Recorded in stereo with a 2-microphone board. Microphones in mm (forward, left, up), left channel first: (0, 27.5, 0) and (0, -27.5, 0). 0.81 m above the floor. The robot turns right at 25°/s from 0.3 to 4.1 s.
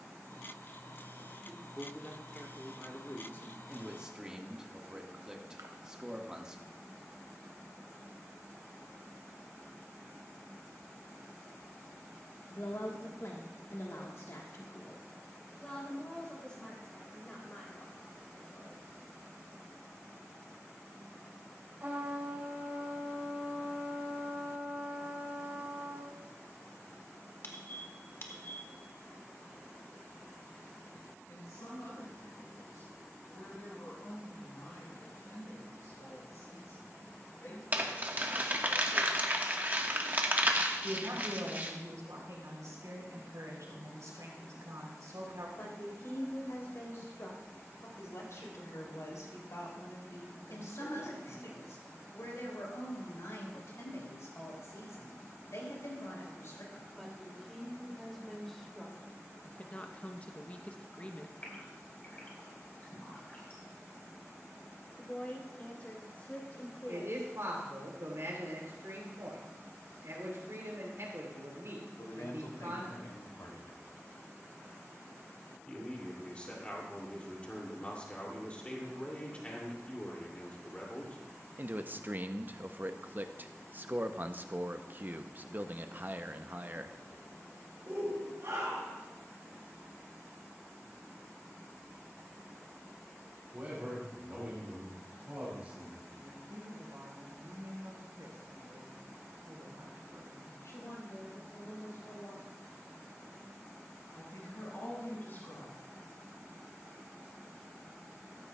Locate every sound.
1.5 s a man speaking: 5° left, 2 m; by 3.6 s 60° left, 2 m
3.7 s a man speaking: 20° right (ahead or behind), 1.4 m; by 6.6 s 15° right (ahead or behind), 1.4 m
5.6 s a splash: 75° right (ahead or behind), 1.2 m
12.5 s a woman speaking: 55° left (ahead or behind), 1.4 m
15.6 s a woman speaking: 15° left (ahead or behind), 4 m
21.8 s a trumpet: 35° right (ahead or behind), 3 m
27.4 s a squeak: 50° left (ahead or behind), 1.3 m
31.3 s a woman speaking: 75° left (ahead or behind), 5 m
37.7 s crumpling: 35° right (ahead or behind), 1.1 m
40.8 s a woman speaking: 80° right, 3.5 m
45.6 s a woman speaking: 60° left (ahead or behind), 4 m
48.0 s a woman speaking: 75° left (ahead or behind), 3 m
50.5 s a woman speaking: 65° left (ahead or behind), 4.5 m
57.0 s a woman speaking: 5° left (ahead or behind), 2.5 m
59.4 s a woman speaking: 25° left (ahead or behind), 0.7 m
61.4 s a gasp: 30° left (ahead or behind), 4 m
65.0 s a woman speaking: 30° left (ahead or behind), 2.5 m
66.9 s a man speaking: 60° right (ahead or behind), 3 m
72.0 s a man speaking: 80° left, 3 m
75.7 s a man speaking: 20° left (ahead or behind), 2.5 m
81.6 s a man speaking: 35° right (ahead or behind), 0.6 m
87.8 s a shout: 65° right (ahead or behind), 4.5 m
93.5 s a man speaking: 30° right (ahead or behind), 5.5 m
96.1 s a woman speaking: 75° right (ahead or behind), 3.5 m
100.6 s a woman speaking: 75° left (ahead or behind), 5.5 m
104.1 s a woman speaking: 40° left (ahead or behind), 6 m